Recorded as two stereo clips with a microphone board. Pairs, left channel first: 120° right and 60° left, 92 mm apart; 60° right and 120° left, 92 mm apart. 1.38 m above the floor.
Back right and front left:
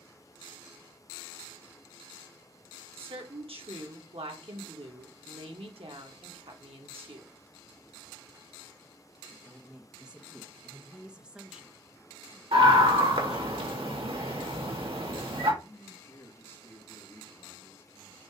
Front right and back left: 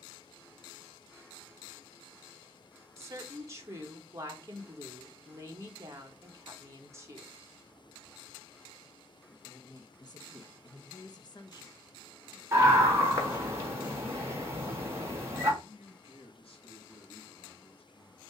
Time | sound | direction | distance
3.0 | a woman speaking | 60° left | 1.7 m
9.3 | a woman speaking | 20° right | 1.3 m
12.5 | a scream | 60° left | 3 m
15.6 | a man speaking | 55° right | 1.8 m